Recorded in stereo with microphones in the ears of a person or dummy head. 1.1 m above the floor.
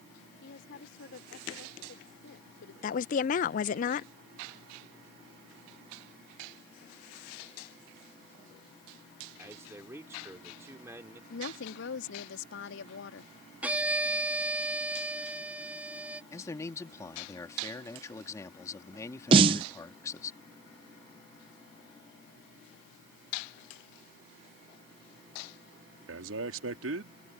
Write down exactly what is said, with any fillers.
That was the amount, was it not? As they reached her, the two men... Nothing grows near this body of water. As their names imply, they are fair natural examples of the manufactured parks of... As I expected,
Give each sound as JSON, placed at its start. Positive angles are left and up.
{"t": 0.4, "sound": "a woman speaking", "side_deg": 70}
{"t": 2.8, "sound": "a woman speaking", "side_deg": 45}
{"t": 9.4, "sound": "a man speaking", "side_deg": -10}
{"t": 11.3, "sound": "a woman speaking", "side_deg": 75}
{"t": 13.6, "sound": "a violin", "side_deg": -10}
{"t": 16.3, "sound": "a man speaking", "side_deg": 15}
{"t": 19.3, "sound": "a snare drum", "side_deg": -30}
{"t": 26.1, "sound": "a man speaking", "side_deg": -70}